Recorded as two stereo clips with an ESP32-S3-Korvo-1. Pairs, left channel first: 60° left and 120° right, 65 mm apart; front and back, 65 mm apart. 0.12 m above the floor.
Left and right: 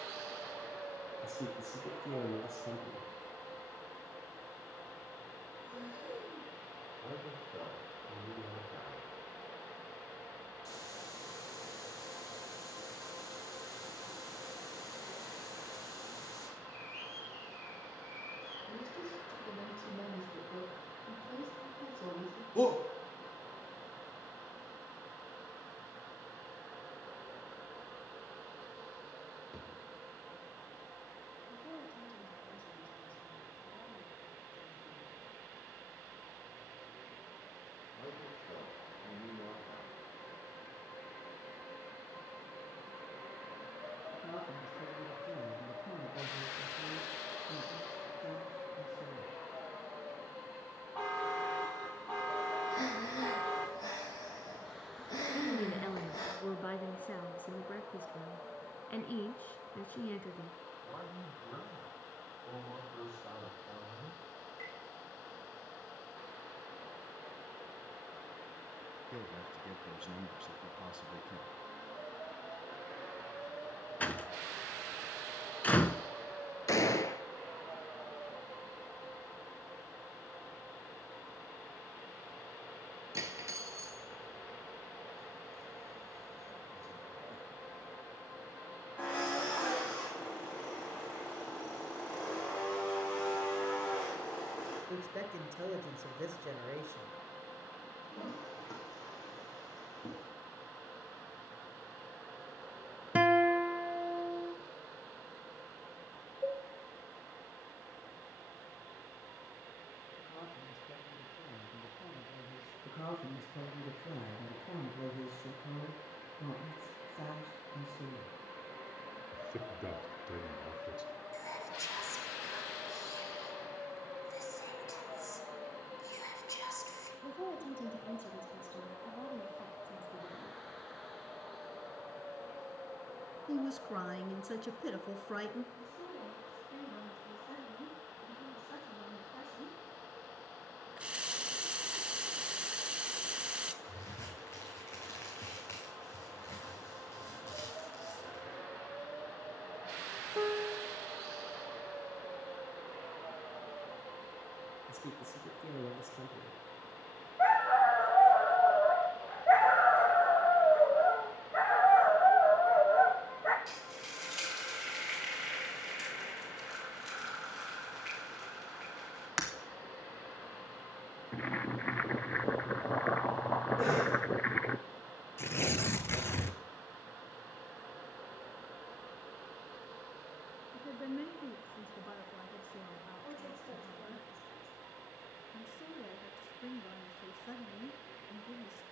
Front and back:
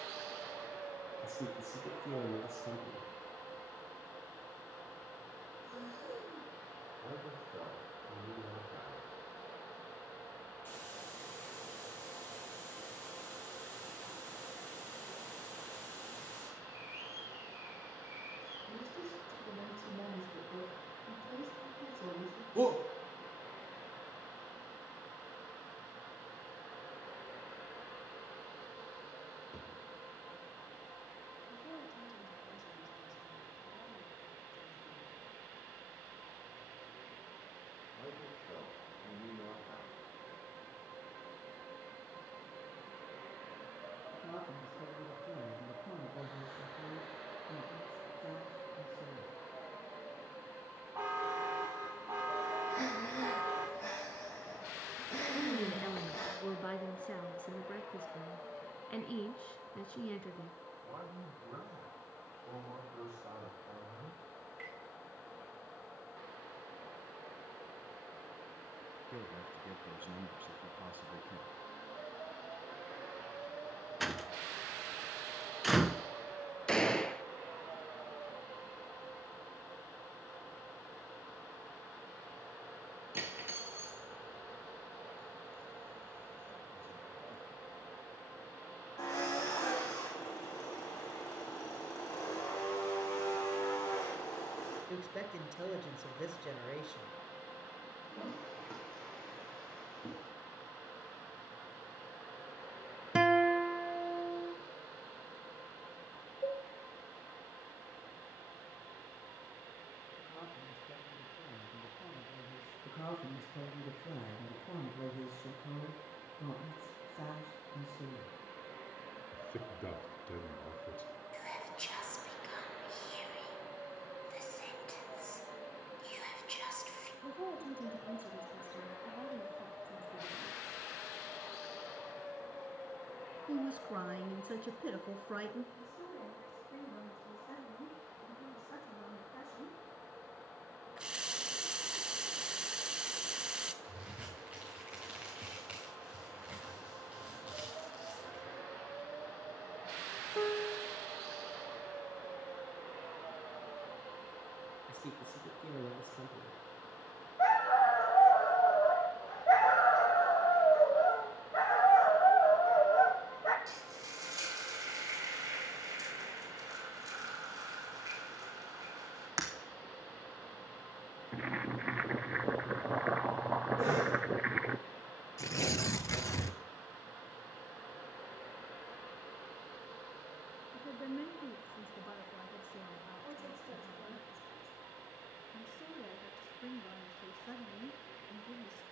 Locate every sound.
1.2 s a man speaking: 40° left, 3 m
5.6 s breathing: straight behind, 2.5 m
7.0 s a man speaking: 135° left, 7 m
10.7 s a hiss: 60° left, 3 m
16.6 s a bird: 145° left, 3.5 m
18.7 s a woman speaking: 135° left, 7 m
22.6 s a shout: 120° left, 4 m
29.5 s a drawer: 25° right, 1.7 m
31.5 s a woman speaking: 10° right, 4.5 m
38.0 s a man speaking: 70° left, 5.5 m
44.1 s a woman speaking: 70° left, 3 m
51.0 s a buzzer: 130° left, 9 m
52.7 s breathing: 50° left, 6 m
55.3 s a woman speaking: 40° left, 1.3 m
60.8 s a man speaking: 140° left, 9.5 m
64.6 s tapping: 95° left, 5.5 m
69.1 s a man speaking: 175° right, 1.2 m
74.0 s a door slam: 95° left, 0.8 m
76.7 s a gunshot: 75° left, 0.8 m
83.1 s cutlery clinking: 140° right, 1.5 m
89.0 s a drill: 5° right, 7 m
94.9 s a man speaking: 110° right, 1.7 m
98.0 s a toilet flushing: 75° left, 4.5 m
103.2 s a guitar: 125° right, 0.7 m
106.4 s a cowbell: 15° right, 7 m
110.2 s a woman speaking: 50° left, 3.5 m
112.8 s a woman speaking: 35° left, 3.5 m
119.3 s a man speaking: 55° right, 1.8 m
121.3 s whispering: 75° left, 2.5 m
127.2 s a woman speaking: 120° left, 3 m
133.5 s a woman speaking: 165° left, 1.3 m
135.7 s a woman speaking: 30° left, 8 m
141.0 s a running tap: 135° right, 0.7 m
143.8 s a crack: 110° left, 5 m
150.4 s a piano: 60° right, 0.8 m
154.9 s a man speaking: 55° left, 2.0 m
157.4 s a dog barking: straight ahead, 1.5 m
163.7 s frying: 155° left, 4 m
169.4 s breaking glass: 155° left, 2 m
171.3 s boiling: 120° left, 0.6 m
173.8 s a cough: 150° left, 8.5 m
175.4 s tearing paper: 15° left, 0.8 m
180.7 s a woman speaking: 15° left, 1.3 m
183.2 s a woman speaking: 140° left, 6.5 m
185.5 s a woman speaking: 70° left, 2 m